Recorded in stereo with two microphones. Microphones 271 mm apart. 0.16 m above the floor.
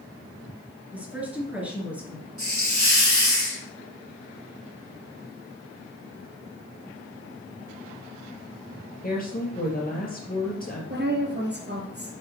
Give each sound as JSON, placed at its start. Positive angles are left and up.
{"t": 0.9, "sound": "a woman speaking", "side_deg": -5, "distance_m": 2.5}
{"t": 2.4, "sound": "a hiss", "side_deg": -55, "distance_m": 4.5}
{"t": 9.0, "sound": "a woman speaking", "side_deg": 35, "distance_m": 3.5}
{"t": 10.9, "sound": "a woman speaking", "side_deg": -40, "distance_m": 2.5}